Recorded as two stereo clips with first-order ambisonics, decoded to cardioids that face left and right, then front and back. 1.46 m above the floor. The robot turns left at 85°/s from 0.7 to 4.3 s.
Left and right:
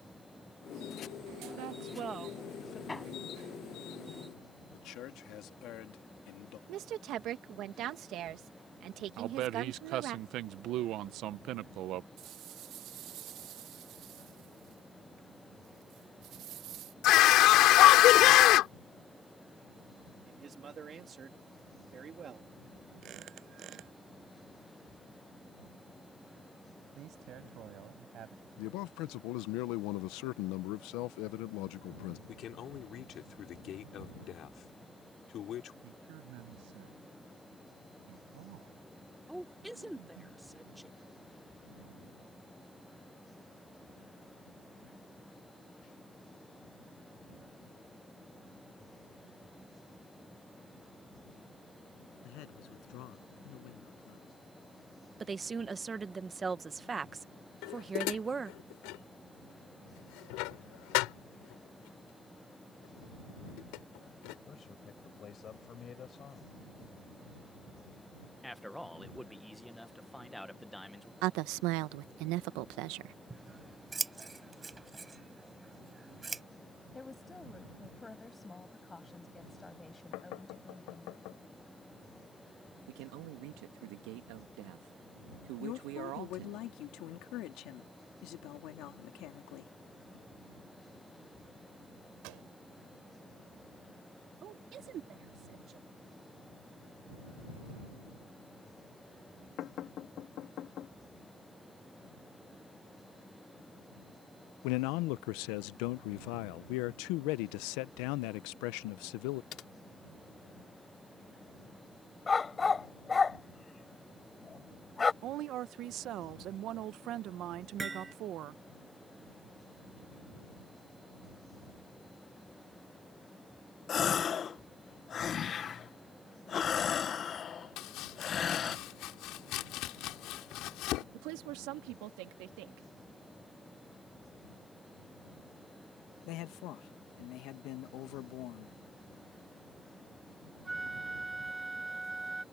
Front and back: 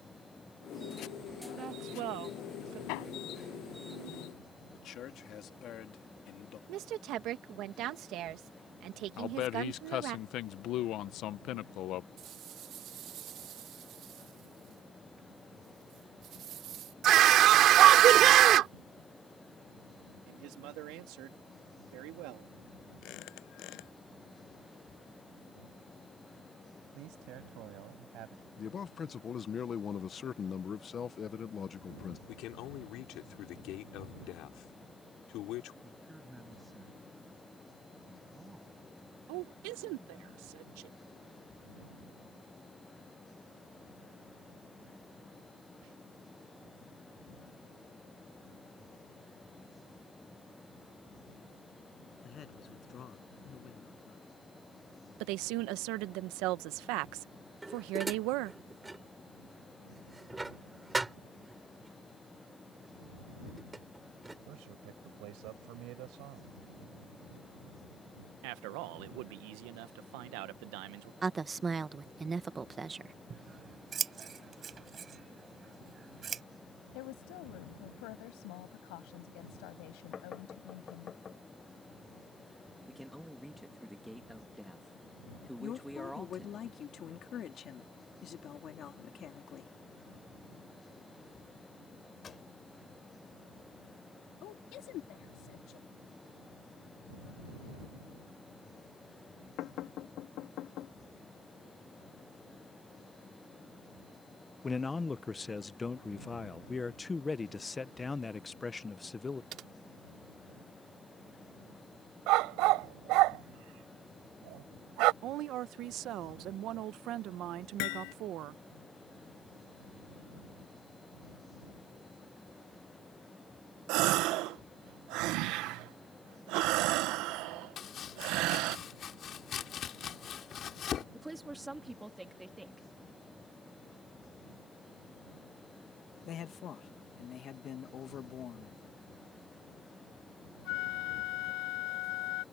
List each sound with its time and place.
1.6 s a woman speaking: 110° right; by 2.8 s 145° left
2.9 s hammering: 15° left; by 3.1 s 5° right
4.7 s a man speaking: 50° left
6.7 s a woman speaking: 135° right
9.2 s a man speaking: 45° right
12.2 s a rattle: 135° right
17.0 s a scream: 130° left
20.3 s a man speaking: 155° right
23.0 s a squeak: 35° right
26.9 s a man speaking: 140° right
28.6 s a man speaking: 65° left
32.3 s a man speaking: 35° left
35.8 s a man speaking: 95° right
39.3 s a woman speaking: straight behind
45.8 s whispering: 155° left
52.2 s a man speaking: 60° left
55.2 s a woman speaking: 165° right
57.6 s dishes clattering: 100° left
64.5 s a man speaking: 155° left
68.4 s a man speaking: straight behind
71.2 s a woman speaking: 105° right
73.3 s scissors: 150° right
76.9 s a woman speaking: 10° left
80.1 s knocking: 65° left
82.9 s a man speaking: 90° right
85.6 s a woman speaking: 55° left
92.2 s a pop: 65° right
94.4 s a woman speaking: 35° right
99.6 s knocking: 40° left
104.6 s a man speaking: 75° left
109.5 s typing on a keyboard: 130° left
112.3 s a dog barking: 165° left
115.2 s a woman speaking: 135° right
117.8 s hammering: 10° right
123.9 s a gasp: 150° left
127.8 s chopping: 55° left
131.1 s a woman speaking: 95° right
136.2 s a man speaking: 55° left
140.7 s a flute: 10° right